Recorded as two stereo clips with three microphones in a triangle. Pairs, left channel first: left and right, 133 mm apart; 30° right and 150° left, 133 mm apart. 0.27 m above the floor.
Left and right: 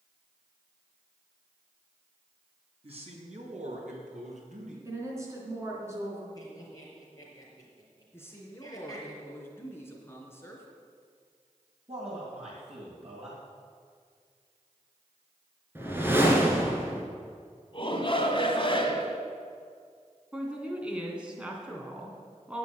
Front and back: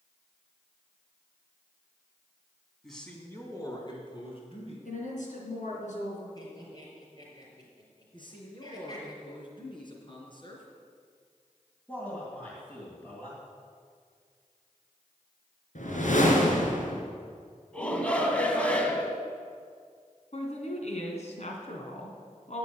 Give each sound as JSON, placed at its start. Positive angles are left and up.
{"t": 2.8, "sound": "a man speaking", "azimuth_deg": -120, "distance_m": 2.5}
{"t": 4.8, "sound": "a woman speaking", "azimuth_deg": -20, "distance_m": 3.5}
{"t": 6.3, "sound": "laughter", "azimuth_deg": 30, "distance_m": 5.0}
{"t": 8.1, "sound": "a man speaking", "azimuth_deg": 20, "distance_m": 3.5}
{"t": 11.9, "sound": "a man speaking", "azimuth_deg": -105, "distance_m": 2.5}
{"t": 15.8, "sound": "a whoosh", "azimuth_deg": -15, "distance_m": 2.5}
{"t": 17.7, "sound": "a shout", "azimuth_deg": 50, "distance_m": 1.9}
{"t": 20.3, "sound": "a woman speaking", "azimuth_deg": -10, "distance_m": 2.5}